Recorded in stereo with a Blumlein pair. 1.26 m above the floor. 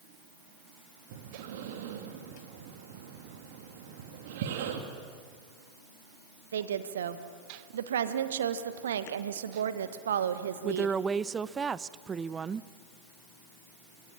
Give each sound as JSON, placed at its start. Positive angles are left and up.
{"t": 1.1, "sound": "breathing", "azimuth_deg": -55, "distance_m": 2.5}
{"t": 6.5, "sound": "a woman speaking", "azimuth_deg": -65, "distance_m": 1.4}
{"t": 10.6, "sound": "a woman speaking", "azimuth_deg": -20, "distance_m": 0.6}